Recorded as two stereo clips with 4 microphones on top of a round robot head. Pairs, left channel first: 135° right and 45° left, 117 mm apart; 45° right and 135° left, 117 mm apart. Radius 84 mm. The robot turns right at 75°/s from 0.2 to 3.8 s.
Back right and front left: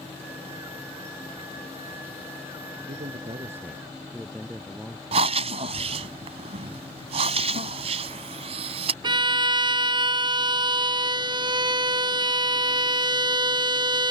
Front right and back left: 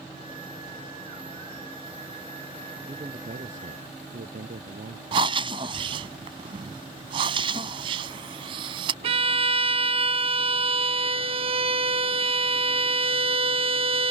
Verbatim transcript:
Even the dinosaur who abandoned the long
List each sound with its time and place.
2.9 s a man speaking: 70° left; by 5.0 s 135° left
5.1 s breathing: 85° left
9.0 s a violin: 95° left